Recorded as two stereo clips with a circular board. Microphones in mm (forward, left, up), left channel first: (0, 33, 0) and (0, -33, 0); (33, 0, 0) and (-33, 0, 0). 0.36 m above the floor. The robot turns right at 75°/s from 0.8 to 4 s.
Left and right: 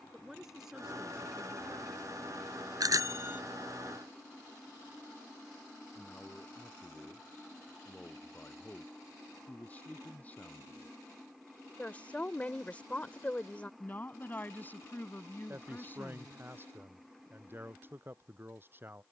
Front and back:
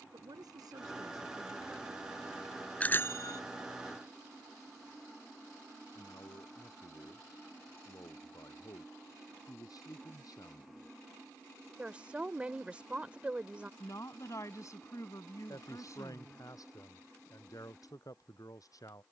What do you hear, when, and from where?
0.1 s a woman speaking: 170° right; by 1.9 s 90° right
2.8 s a bicycle bell: 70° right; by 3.4 s 25° right
6.0 s a man speaking: 25° left
11.8 s a woman speaking: 130° left
13.8 s a woman speaking: 30° left
15.5 s a man speaking: 30° right